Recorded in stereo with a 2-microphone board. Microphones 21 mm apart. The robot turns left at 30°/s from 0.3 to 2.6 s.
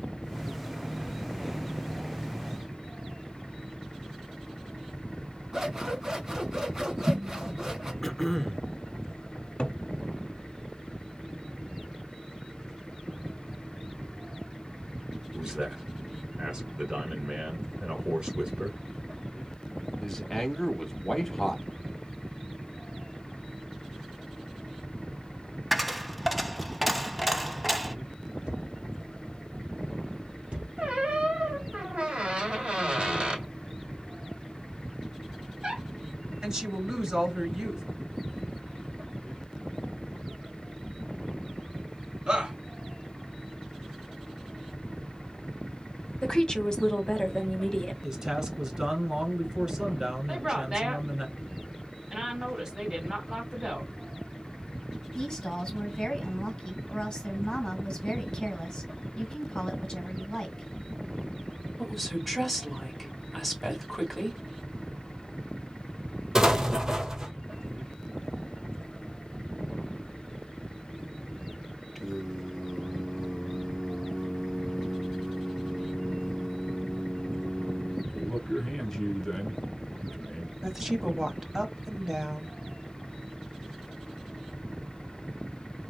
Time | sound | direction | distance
5.5 | scissors | 25° right (ahead or behind) | 2 m
8.0 | throat clearing | 5° left (ahead or behind) | 0.7 m
9.3 | a cupboard door | 60° left (ahead or behind) | 1.2 m
15.3 | a man speaking | 50° right (ahead or behind) | 2.5 m
20.0 | a man speaking | 15° left (ahead or behind) | 1.0 m
25.7 | a dropped coin | centre (ahead or behind) | 0.5 m
28.5 | a thud | 65° right (ahead or behind) | 2 m
30.8 | a squeak | 70° right (ahead or behind) | 2.5 m
36.4 | a woman speaking | 40° right (ahead or behind) | 2.5 m
42.3 | a shout | 45° right (ahead or behind) | 2.5 m
46.2 | a woman speaking | 35° left (ahead or behind) | 1.1 m
48.0 | a man speaking | 35° right (ahead or behind) | 2 m
50.3 | a woman speaking | 20° right (ahead or behind) | 1.7 m
55.1 | a woman speaking | 40° left (ahead or behind) | 1.8 m
61.8 | a woman speaking | 5° left (ahead or behind) | 1.6 m
66.3 | an explosion | 35° right (ahead or behind) | 1.3 m
72.0 | singing | 10° left (ahead or behind) | 0.9 m
78.1 | a man speaking | 25° left (ahead or behind) | 1.6 m
80.6 | a woman speaking | 20° right (ahead or behind) | 1.1 m